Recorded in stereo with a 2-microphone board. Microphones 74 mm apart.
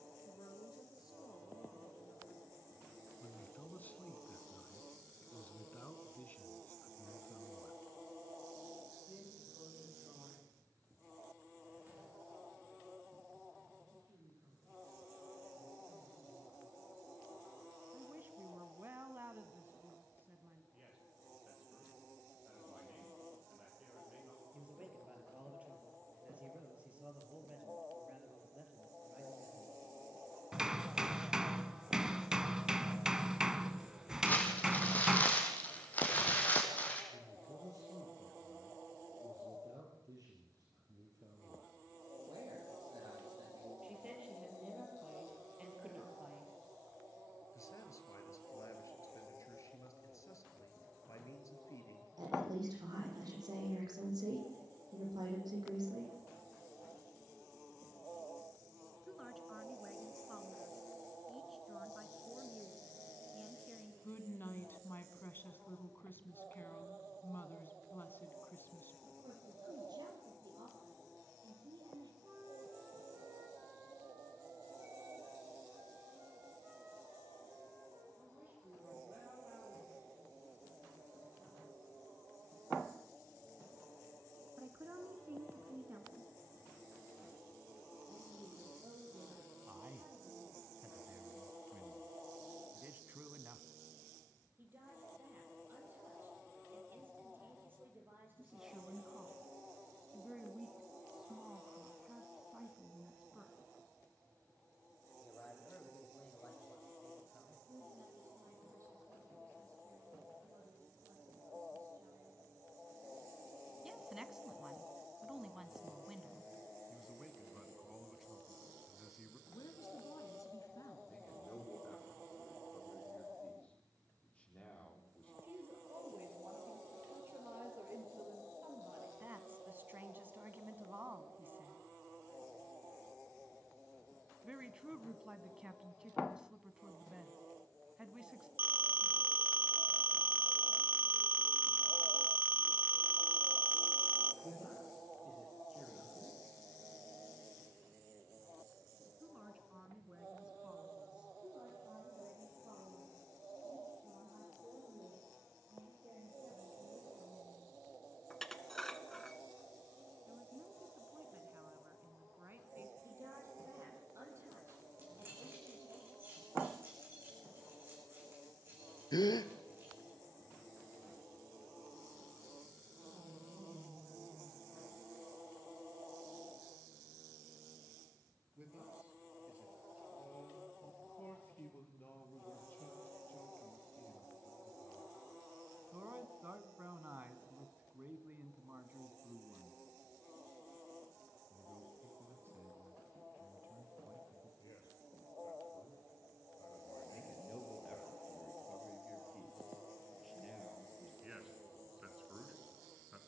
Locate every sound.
0.2 s a woman speaking: 70° left (ahead or behind), 3 m
3.2 s a man speaking: 25° left (ahead or behind), 1.5 m
9.1 s a drawer: 25° right (ahead or behind), 9 m
13.8 s a man speaking: 60° right (ahead or behind), 7.5 m
17.9 s a woman speaking: 30° right (ahead or behind), 1.1 m
20.7 s a man speaking: 15° right (ahead or behind), 6.5 m
24.5 s a man speaking: 15° right (ahead or behind), 4.5 m
30.5 s hammering: 10° right (ahead or behind), 0.9 m
34.2 s crumpling: 25° left (ahead or behind), 4.5 m
37.1 s a man speaking: 55° right (ahead or behind), 4.5 m
42.1 s a man speaking: 75° right (ahead or behind), 9 m
43.8 s a woman speaking: 15° right (ahead or behind), 5.5 m
47.5 s a man speaking: 45° left (ahead or behind), 3.5 m
52.2 s a woman speaking: 65° right (ahead or behind), 7.5 m
59.1 s a woman speaking: centre (ahead or behind), 1.7 m
64.0 s a woman speaking: 30° left (ahead or behind), 1.9 m
69.0 s a woman speaking: 70° right (ahead or behind), 5.5 m
72.2 s a flute: 50° right (ahead or behind), 8.5 m
78.2 s a woman speaking: 25° right (ahead or behind), 7.5 m
84.6 s a woman speaking: 30° right (ahead or behind), 1.6 m
88.1 s a woman speaking: 50° right (ahead or behind), 9 m
89.7 s a man speaking: 25° right (ahead or behind), 1.0 m
94.6 s a woman speaking: 30° right (ahead or behind), 6 m
98.4 s a woman speaking: 5° right (ahead or behind), 1.7 m
105.2 s a man speaking: 10° left (ahead or behind), 7 m
107.7 s a woman speaking: 45° right (ahead or behind), 5 m
113.8 s a woman speaking: 5° right (ahead or behind), 1.1 m
116.9 s a man speaking: centre (ahead or behind), 1.1 m
119.5 s a woman speaking: 50° left (ahead or behind), 2.5 m
121.1 s a man speaking: 15° left (ahead or behind), 8.5 m
125.4 s a woman speaking: 30° right (ahead or behind), 4 m
129.2 s a woman speaking: 25° right (ahead or behind), 1.5 m
134.4 s a woman speaking: 10° right (ahead or behind), 1.1 m
138.6 s a phone ringing: 20° right (ahead or behind), 0.6 m
144.4 s a man speaking: 10° right (ahead or behind), 5.5 m
149.2 s a woman speaking: 15° right (ahead or behind), 1.9 m
151.4 s a woman speaking: 40° right (ahead or behind), 6.5 m
158.3 s dishes clattering: 5° left (ahead or behind), 1.2 m
160.3 s a woman speaking: 30° right (ahead or behind), 1.7 m
163.0 s a woman speaking: 40° right (ahead or behind), 7 m
165.0 s keys jangling: 30° right (ahead or behind), 9 m
169.1 s a gasp: 75° left (ahead or behind), 0.8 m
173.0 s a woman speaking: 75° right (ahead or behind), 6 m
178.6 s a man speaking: 20° right (ahead or behind), 4 m
180.1 s a man speaking: 25° left (ahead or behind), 4.5 m
185.9 s a man speaking: 25° right (ahead or behind), 1.5 m
191.5 s a man speaking: 35° right (ahead or behind), 1.7 m
194.6 s a man speaking: 65° left (ahead or behind), 4 m
197.1 s a man speaking: centre (ahead or behind), 4 m
201.2 s a man speaking: 10° right (ahead or behind), 2.5 m